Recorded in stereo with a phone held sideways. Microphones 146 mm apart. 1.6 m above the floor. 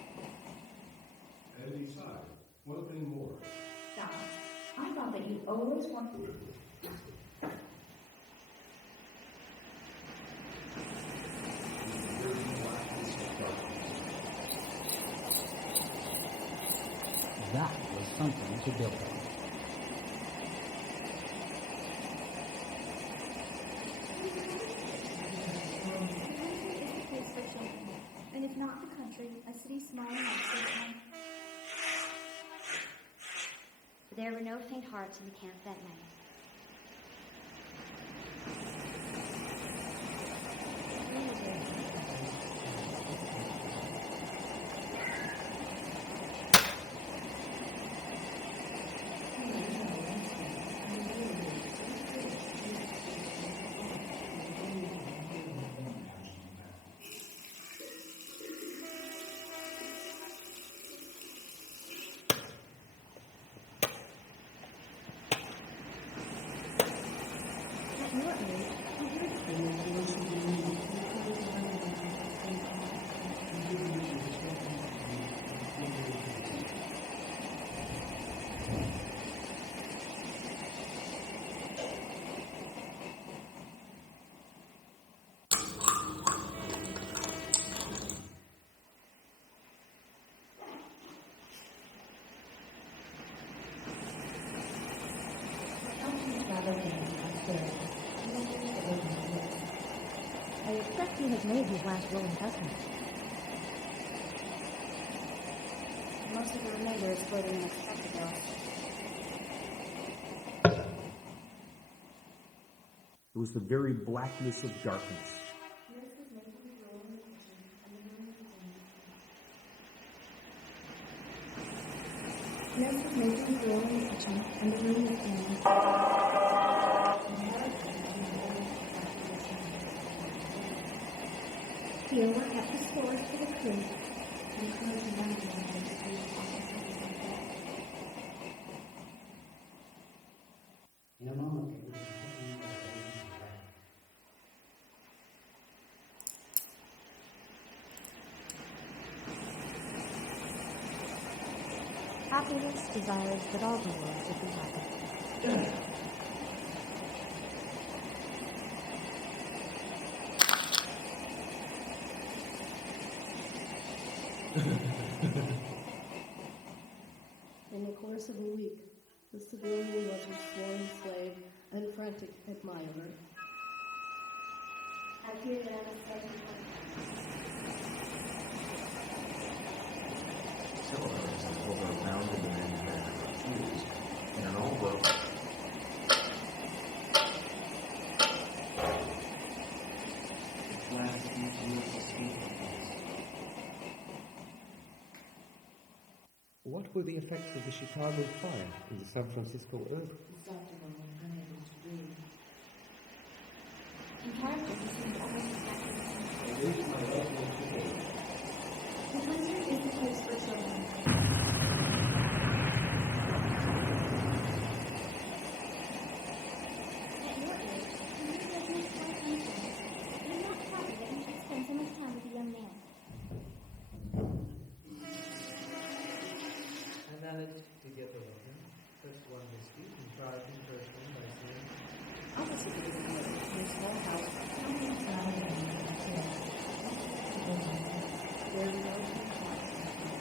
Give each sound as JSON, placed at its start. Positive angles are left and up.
{"t": 1.5, "sound": "a man speaking", "side_deg": 85, "distance_m": 6.0}
{"t": 4.0, "sound": "a woman speaking", "side_deg": 55, "distance_m": 3.5}
{"t": 6.1, "sound": "footsteps", "side_deg": -80, "distance_m": 7.5}
{"t": 11.8, "sound": "a man speaking", "side_deg": -80, "distance_m": 6.5}
{"t": 14.5, "sound": "scissors", "side_deg": -10, "distance_m": 0.9}
{"t": 17.4, "sound": "a man speaking", "side_deg": -35, "distance_m": 0.6}
{"t": 24.1, "sound": "a woman speaking", "side_deg": 70, "distance_m": 8.5}
{"t": 26.3, "sound": "a woman speaking", "side_deg": -75, "distance_m": 1.9}
{"t": 30.0, "sound": "tearing paper", "side_deg": -55, "distance_m": 4.0}
{"t": 34.1, "sound": "a woman speaking", "side_deg": -5, "distance_m": 1.4}
{"t": 41.0, "sound": "a woman speaking", "side_deg": -70, "distance_m": 0.7}
{"t": 44.9, "sound": "a cat meowing", "side_deg": -55, "distance_m": 4.0}
{"t": 46.5, "sound": "breaking glass", "side_deg": 5, "distance_m": 0.7}
{"t": 49.4, "sound": "a woman speaking", "side_deg": 65, "distance_m": 4.0}
{"t": 55.5, "sound": "a man speaking", "side_deg": 60, "distance_m": 5.5}
{"t": 57.0, "sound": "a running tap", "side_deg": 75, "distance_m": 3.0}
{"t": 62.3, "sound": "hammering", "side_deg": 50, "distance_m": 0.6}
{"t": 68.0, "sound": "a woman speaking", "side_deg": 40, "distance_m": 0.8}
{"t": 69.5, "sound": "a woman speaking", "side_deg": 55, "distance_m": 2.5}
{"t": 70.9, "sound": "a woman speaking", "side_deg": 60, "distance_m": 2.5}
{"t": 73.5, "sound": "a man speaking", "side_deg": 75, "distance_m": 8.5}
{"t": 77.5, "sound": "breathing", "side_deg": -70, "distance_m": 3.5}
{"t": 81.8, "sound": "a cowbell", "side_deg": -40, "distance_m": 5.0}
{"t": 85.5, "sound": "chewing", "side_deg": -35, "distance_m": 1.5}
{"t": 90.6, "sound": "a zipper", "side_deg": 55, "distance_m": 4.0}
{"t": 95.8, "sound": "a woman speaking", "side_deg": -35, "distance_m": 5.0}
{"t": 100.7, "sound": "a woman speaking", "side_deg": 5, "distance_m": 0.6}
{"t": 106.2, "sound": "a woman speaking", "side_deg": 30, "distance_m": 1.0}
{"t": 110.6, "sound": "tapping", "side_deg": 10, "distance_m": 0.8}
{"t": 113.3, "sound": "a man speaking", "side_deg": 20, "distance_m": 0.6}
{"t": 115.9, "sound": "a woman speaking", "side_deg": -55, "distance_m": 3.5}
{"t": 122.8, "sound": "a woman speaking", "side_deg": 80, "distance_m": 1.2}
{"t": 125.7, "sound": "singing", "side_deg": -15, "distance_m": 1.1}
{"t": 127.2, "sound": "a woman speaking", "side_deg": -85, "distance_m": 6.5}
{"t": 132.1, "sound": "a woman speaking", "side_deg": -65, "distance_m": 1.0}
{"t": 134.6, "sound": "a woman speaking", "side_deg": 50, "distance_m": 3.5}
{"t": 141.2, "sound": "a man speaking", "side_deg": 75, "distance_m": 5.0}
{"t": 146.2, "sound": "a crack", "side_deg": -65, "distance_m": 0.8}
{"t": 152.3, "sound": "a woman speaking", "side_deg": 20, "distance_m": 0.6}
{"t": 155.4, "sound": "a gasp", "side_deg": -85, "distance_m": 6.0}
{"t": 160.4, "sound": "crumpling", "side_deg": 35, "distance_m": 0.5}
{"t": 164.5, "sound": "laughter", "side_deg": -45, "distance_m": 1.6}
{"t": 167.7, "sound": "a woman speaking", "side_deg": 45, "distance_m": 0.9}
{"t": 173.3, "sound": "a flute", "side_deg": -15, "distance_m": 3.5}
{"t": 175.2, "sound": "a woman speaking", "side_deg": -75, "distance_m": 5.0}
{"t": 180.8, "sound": "a man speaking", "side_deg": -30, "distance_m": 3.0}
{"t": 185.0, "sound": "ticking", "side_deg": -30, "distance_m": 1.3}
{"t": 188.8, "sound": "knocking", "side_deg": 5, "distance_m": 5.5}
{"t": 190.7, "sound": "a man speaking", "side_deg": 70, "distance_m": 2.5}
{"t": 195.1, "sound": "a finger snap", "side_deg": -85, "distance_m": 3.5}
{"t": 196.7, "sound": "a man speaking", "side_deg": -55, "distance_m": 0.7}
{"t": 200.3, "sound": "a woman speaking", "side_deg": -35, "distance_m": 3.0}
{"t": 204.2, "sound": "a woman speaking", "side_deg": -35, "distance_m": 2.5}
{"t": 206.4, "sound": "a man speaking", "side_deg": 80, "distance_m": 7.5}
{"t": 209.1, "sound": "a woman speaking", "side_deg": -25, "distance_m": 3.0}
{"t": 211.1, "sound": "an explosion", "side_deg": -15, "distance_m": 0.6}
{"t": 217.2, "sound": "a woman speaking", "side_deg": -40, "distance_m": 0.9}
{"t": 223.1, "sound": "breathing", "side_deg": 80, "distance_m": 2.5}
{"t": 224.8, "sound": "a toilet flushing", "side_deg": 65, "distance_m": 8.5}
{"t": 227.1, "sound": "a man speaking", "side_deg": 80, "distance_m": 2.0}
{"t": 232.3, "sound": "a woman speaking", "side_deg": 65, "distance_m": 1.4}
{"t": 234.4, "sound": "a woman speaking", "side_deg": -55, "distance_m": 2.5}
{"t": 238.5, "sound": "a woman speaking", "side_deg": -55, "distance_m": 2.0}